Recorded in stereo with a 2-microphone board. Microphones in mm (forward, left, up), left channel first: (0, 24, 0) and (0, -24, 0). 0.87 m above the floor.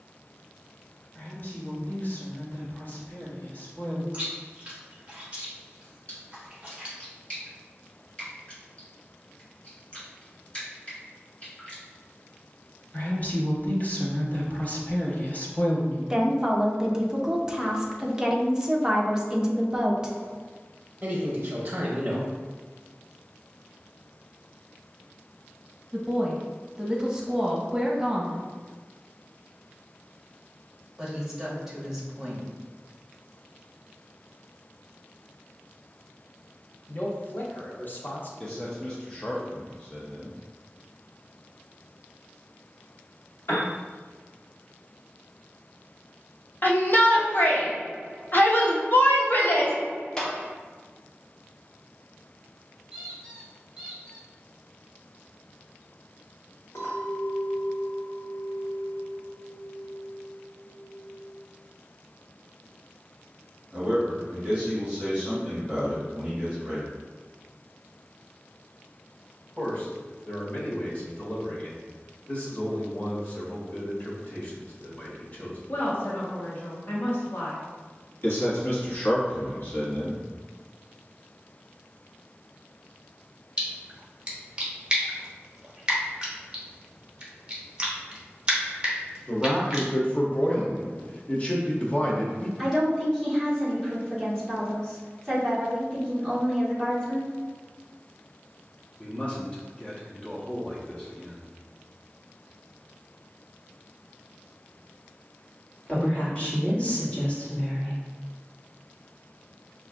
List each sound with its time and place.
1.1 s a woman speaking: 45° left (ahead or behind), 1.7 m
4.1 s chewing: 30° right (ahead or behind), 1.6 m
6.1 s a splash: 25° left (ahead or behind), 1.8 m
12.9 s a woman speaking: 40° left (ahead or behind), 0.8 m
16.1 s a woman speaking: 10° right (ahead or behind), 0.6 m
21.0 s a man speaking: 30° right (ahead or behind), 0.8 m
25.9 s a woman speaking: 15° right (ahead or behind), 0.9 m
31.0 s a woman speaking: 10° right (ahead or behind), 1.3 m
36.9 s a man speaking: 40° left (ahead or behind), 0.7 m
38.4 s a man speaking: 20° left (ahead or behind), 0.5 m
43.5 s a piano: 85° left, 1.1 m
46.6 s a shout: 50° left (ahead or behind), 0.9 m
50.2 s a clap: 20° left (ahead or behind), 0.9 m
52.9 s a squeak: 5° right (ahead or behind), 1.1 m
56.8 s a clink: 80° left, 1.4 m
63.7 s a man speaking: 20° right (ahead or behind), 1.7 m
69.6 s a man speaking: 35° left (ahead or behind), 1.0 m
75.7 s a woman speaking: 55° left (ahead or behind), 1.2 m
78.2 s a man speaking: 55° left (ahead or behind), 1.4 m
83.6 s a splash: 25° right (ahead or behind), 0.9 m
89.3 s a man speaking: 30° left (ahead or behind), 0.7 m
92.6 s a woman speaking: 10° left (ahead or behind), 1.9 m
99.0 s a man speaking: 30° left (ahead or behind), 1.0 m
105.9 s a woman speaking: 35° left (ahead or behind), 1.6 m